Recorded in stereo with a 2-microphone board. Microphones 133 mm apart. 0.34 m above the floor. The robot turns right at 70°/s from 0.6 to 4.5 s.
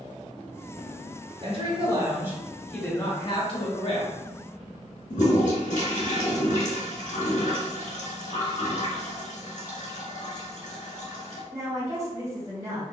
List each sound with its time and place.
1.4 s a woman speaking: 80° right, 1.2 m; by 4.1 s 110° left, 1.2 m
5.1 s a toilet flushing: 70° left (ahead or behind), 1.5 m
11.5 s a woman speaking: 20° right (ahead or behind), 1.5 m